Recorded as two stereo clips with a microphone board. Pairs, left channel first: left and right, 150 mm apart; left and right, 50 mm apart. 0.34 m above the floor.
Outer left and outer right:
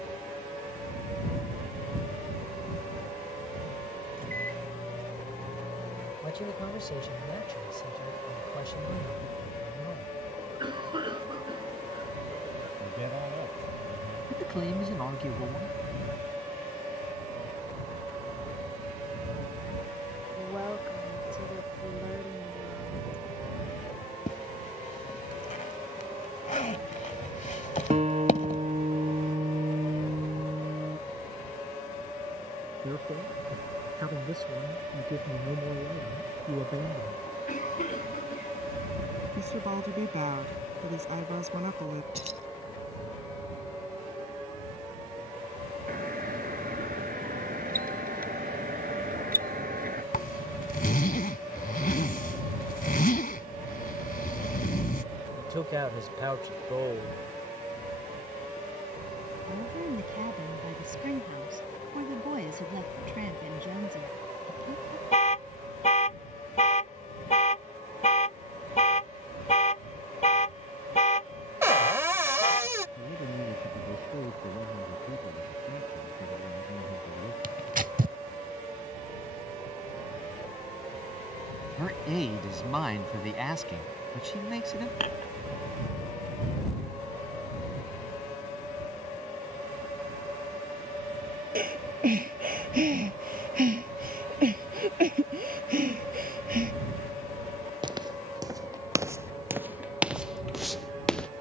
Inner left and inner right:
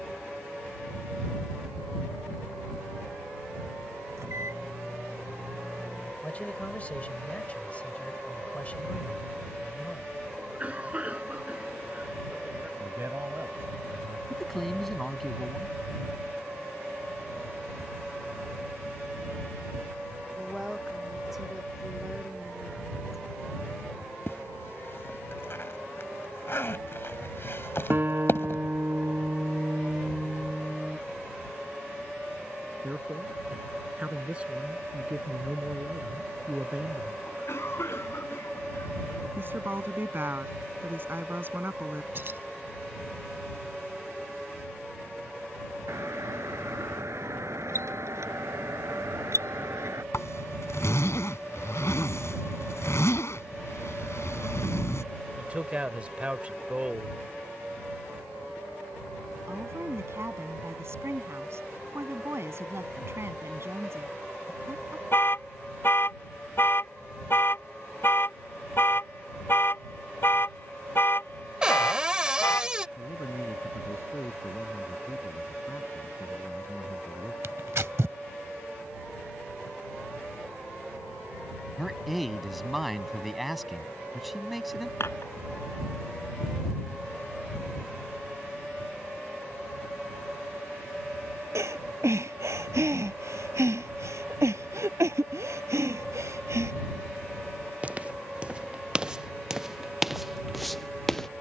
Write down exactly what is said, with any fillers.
Much of the conversation naturally centered on the question of her mother coming home. Forget all that. But the claim is an arguable one. Welcome to the flirting world. Therefore, having this one you give me no more light on, you abandon it. Mister Balderby bowed, but his eyebrows went up a little. He took out his pouch of gold. Over in the cabin by the spring house, where the boys had left the tramp and Jonesy, her aid is mine for the asking, but she makes it a...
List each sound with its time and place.
4.2 s a microwave: 75° right (ahead or behind)
6.2 s a man speaking: 30° left (ahead or behind)
10.4 s a cough: 30° right (ahead or behind)
12.8 s a man speaking: 55° right (ahead or behind)
14.3 s a man speaking: 5° left (ahead or behind)
20.4 s a woman speaking: 5° right (ahead or behind)
24.3 s a zipper: 55° left (ahead or behind)
27.9 s a guitar: 50° right (ahead or behind)
32.8 s a man speaking: 25° right (ahead or behind)
37.3 s a cough: 65° left (ahead or behind)
39.4 s a woman speaking: 50° right (ahead or behind)
42.1 s keys jangling: 50° right (ahead or behind)
45.9 s a doorbell: 75° right (ahead or behind)
50.1 s a zipper: 70° left (ahead or behind)
55.4 s a man speaking: 25° right (ahead or behind)
59.5 s a woman speaking: 65° right (ahead or behind)
65.1 s an alarm: 50° left (ahead or behind)
71.6 s a cupboard door: 15° right (ahead or behind)
73.0 s a man speaking: 70° left (ahead or behind)
77.4 s tearing paper: 65° right (ahead or behind)
81.8 s a man speaking: centre (ahead or behind)
85.0 s dishes clattering: 60° left (ahead or behind)
91.5 s breathing: 75° right (ahead or behind)
97.8 s footsteps: 30° right (ahead or behind); by 101.3 s 10° left (ahead or behind)